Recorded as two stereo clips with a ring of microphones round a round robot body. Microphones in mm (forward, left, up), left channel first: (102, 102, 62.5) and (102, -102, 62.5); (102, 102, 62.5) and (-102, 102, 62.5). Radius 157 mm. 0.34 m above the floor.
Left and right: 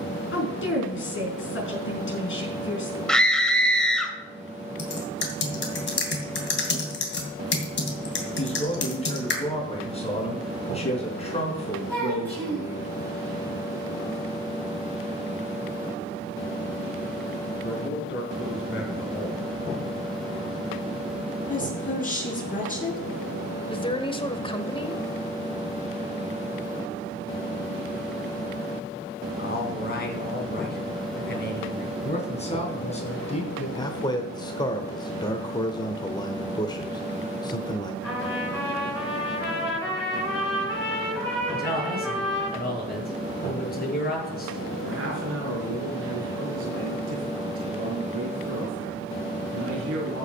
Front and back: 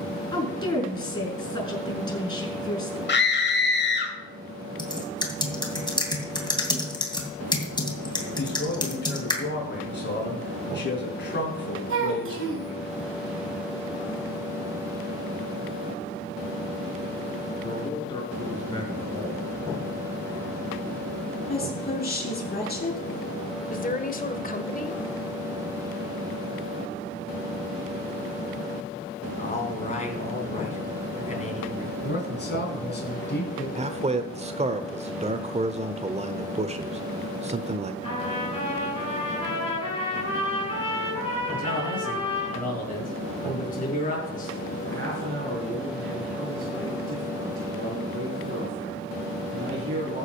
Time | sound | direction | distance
0.3 | a woman speaking | 65° left | 5.5 m
3.1 | a scream | 5° left | 2.5 m
4.8 | typing on a keyboard | 70° left | 2.5 m
8.4 | a man speaking | 30° left | 4.5 m
11.9 | a child speaking | 170° right | 2.5 m
17.6 | a man speaking | 65° left | 5.5 m
21.5 | a woman speaking | 40° left | 6 m
23.7 | a woman speaking | 30° left | 1.6 m
29.4 | a man speaking | 55° left | 3 m
32.0 | a man speaking | 35° left | 3.5 m
33.8 | a man speaking | 145° left | 1.0 m
38.0 | a trumpet | 60° left | 7 m
41.5 | a man speaking | 50° left | 5 m
44.8 | a man speaking | 125° right | 4.5 m